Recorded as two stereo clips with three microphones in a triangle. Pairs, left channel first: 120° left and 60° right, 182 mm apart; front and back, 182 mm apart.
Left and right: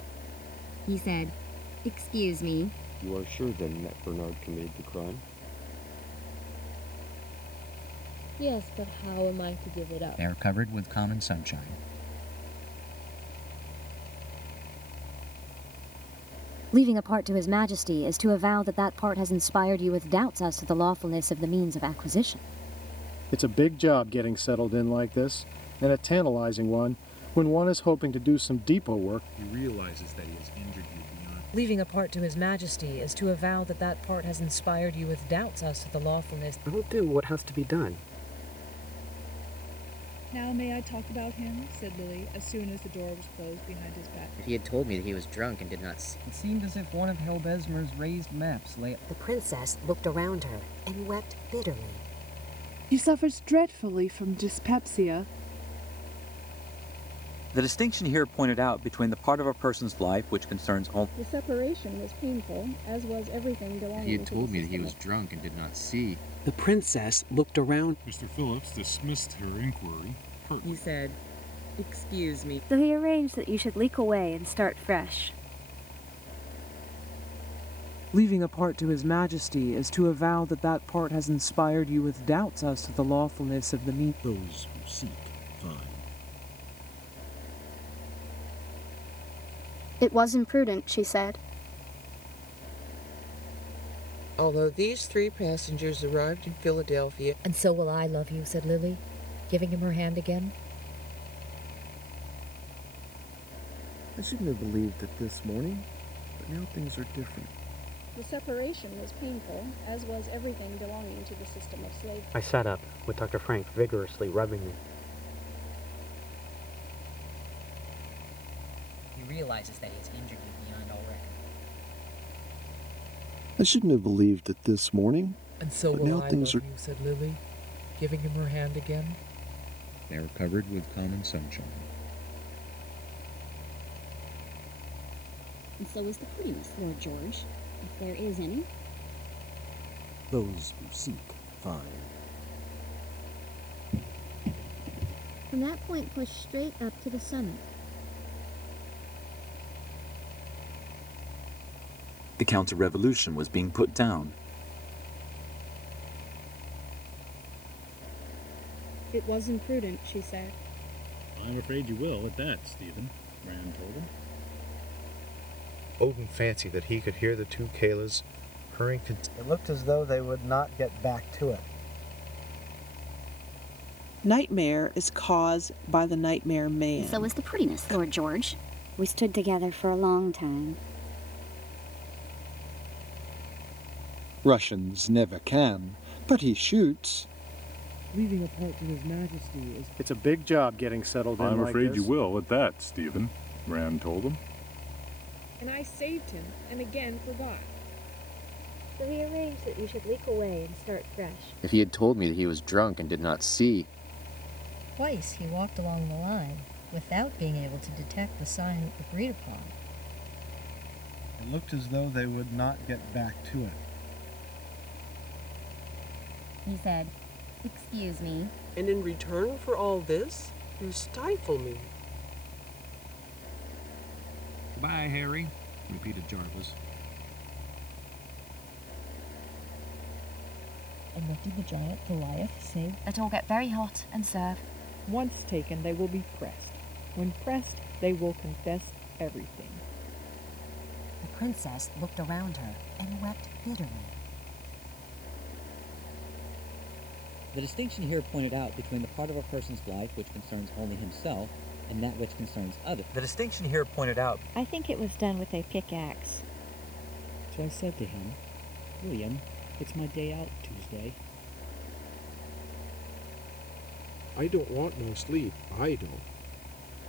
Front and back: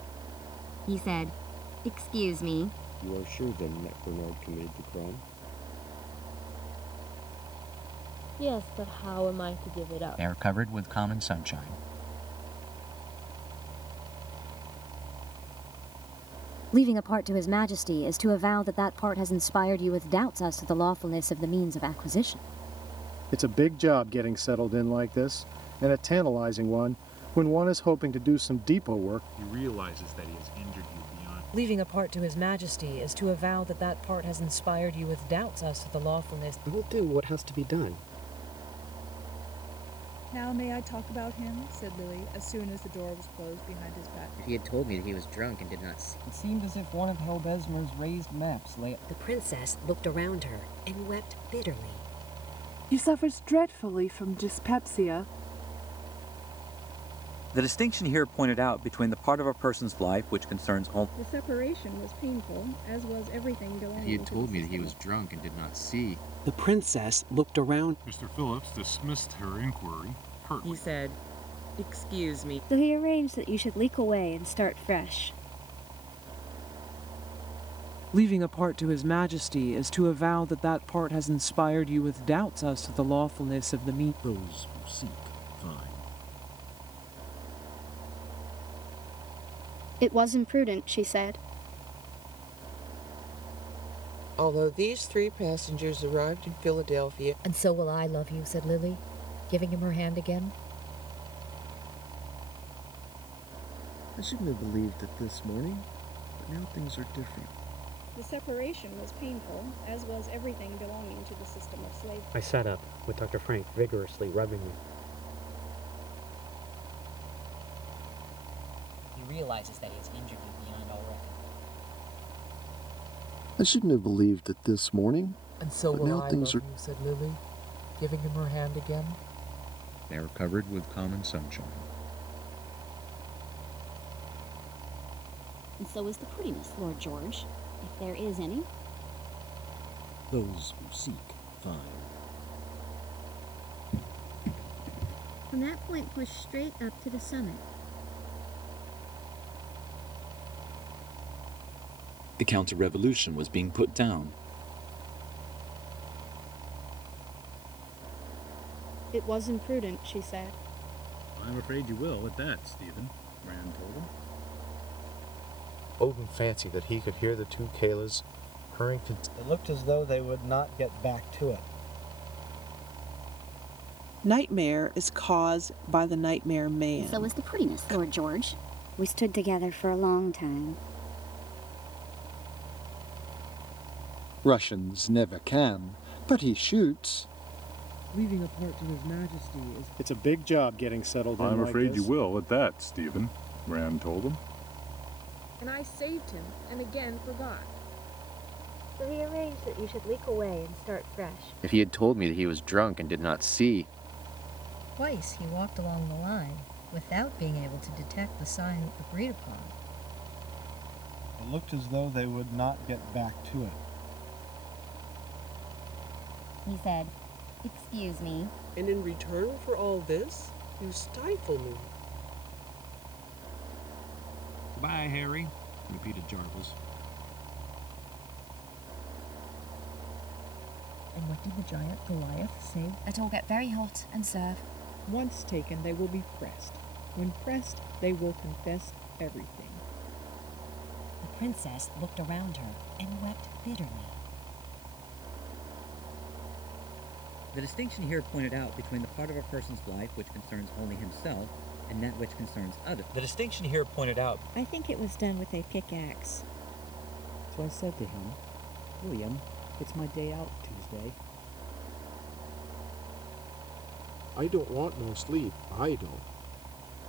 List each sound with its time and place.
0.9 s a woman speaking: 85° left
3.0 s a man speaking: 35° left
8.4 s a woman speaking: 80° left
10.2 s a man speaking: 95° left
16.7 s a woman speaking: 30° right
23.3 s a man speaking: 140° left
29.4 s a man speaking: 95° left
31.5 s a woman speaking: 140° left
36.7 s a man speaking: 140° right
40.3 s a woman speaking: 75° left
44.4 s a man speaking: 30° left
46.3 s a man speaking: 50° right
49.1 s a woman speaking: 10° left
52.9 s a woman speaking: 75° right
57.5 s a man speaking: 65° left
61.2 s a woman speaking: 10° left
64.0 s a man speaking: 30° right
66.5 s a woman speaking: 135° left
68.0 s a man speaking: 85° left
70.6 s a woman speaking: 90° left
72.7 s a woman speaking: 15° left
78.1 s a woman speaking: 95° left
84.2 s a man speaking: 65° left
90.0 s a woman speaking: 175° right
94.4 s a woman speaking: 140° left
97.4 s a woman speaking: 30° right
104.2 s a man speaking: 15° left
108.2 s a woman speaking: 55° left
112.3 s a man speaking: 160° right
119.2 s a man speaking: 125° left
123.6 s a man speaking: 45° right
125.6 s a woman speaking: 65° right
130.1 s a man speaking: 85° left
135.8 s a woman speaking: 90° left
140.3 s a man speaking: 15° left
143.9 s a cupboard door: 10° right
145.5 s a woman speaking: 10° left
152.4 s a man speaking: 170° right
159.1 s a woman speaking: 90° left
161.4 s a man speaking: 20° right
166.0 s a man speaking: 60° right
169.4 s a man speaking: 50° left
174.2 s a woman speaking: 150° left
177.0 s a woman speaking: 145° right
179.0 s a woman speaking: 20° right
184.4 s a man speaking: 35° right
188.1 s a woman speaking: 15° right
190.0 s a man speaking: 15° left
191.4 s a man speaking: 60° left
195.6 s a woman speaking: 70° left
199.0 s a woman speaking: 95° right
201.6 s a man speaking: 110° left
205.0 s a woman speaking: 20° right
211.4 s a man speaking: 130° left
216.7 s a woman speaking: 45° right
218.8 s a woman speaking: 155° right
224.8 s a man speaking: 35° right
231.2 s a woman speaking: 10° right
233.1 s a woman speaking: 145° right
235.1 s a woman speaking: 20° left
241.2 s a woman speaking: 50° left
247.5 s a man speaking: straight ahead
253.1 s a man speaking: 50° left
254.6 s a woman speaking: 25° left
257.5 s a man speaking: 75° left
264.4 s a man speaking: 120° left